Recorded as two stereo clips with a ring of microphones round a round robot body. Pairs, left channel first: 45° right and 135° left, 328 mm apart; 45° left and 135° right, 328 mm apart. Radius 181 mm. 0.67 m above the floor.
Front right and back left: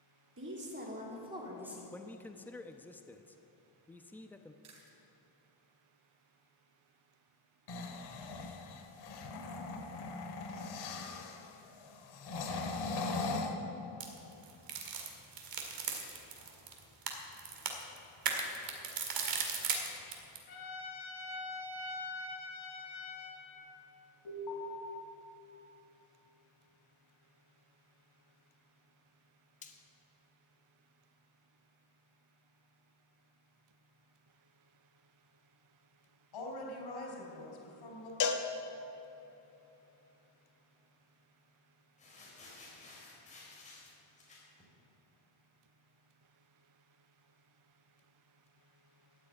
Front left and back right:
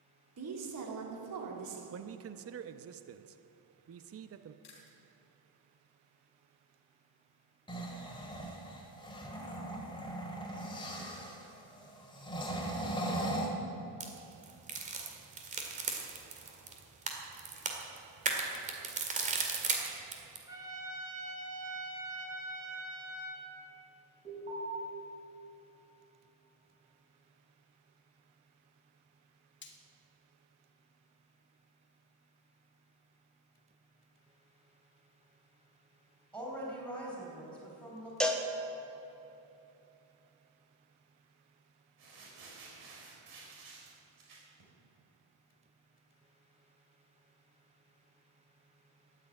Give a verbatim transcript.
These settle on the floor of the sea. When we consider existence, we see that the... Already rising ones were from the...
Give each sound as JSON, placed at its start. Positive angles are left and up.
{"t": 0.4, "sound": "a woman speaking", "azimuth_deg": -175, "distance_m": 2.5}
{"t": 1.9, "sound": "a man speaking", "azimuth_deg": -125, "distance_m": 0.7}
{"t": 4.6, "sound": "chewing", "azimuth_deg": 90, "distance_m": 3.0}
{"t": 7.7, "sound": "snoring", "azimuth_deg": -30, "distance_m": 1.7}
{"t": 14.0, "sound": "a crack", "azimuth_deg": 155, "distance_m": 1.9}
{"t": 20.5, "sound": "a trumpet", "azimuth_deg": -55, "distance_m": 3.0}
{"t": 24.2, "sound": "an alarm", "azimuth_deg": -70, "distance_m": 6.0}
{"t": 29.6, "sound": "frying", "azimuth_deg": 10, "distance_m": 1.5}
{"t": 36.3, "sound": "a woman speaking", "azimuth_deg": -40, "distance_m": 4.0}
{"t": 38.2, "sound": "a cowbell", "azimuth_deg": -40, "distance_m": 1.3}
{"t": 42.0, "sound": "crumpling", "azimuth_deg": -115, "distance_m": 4.5}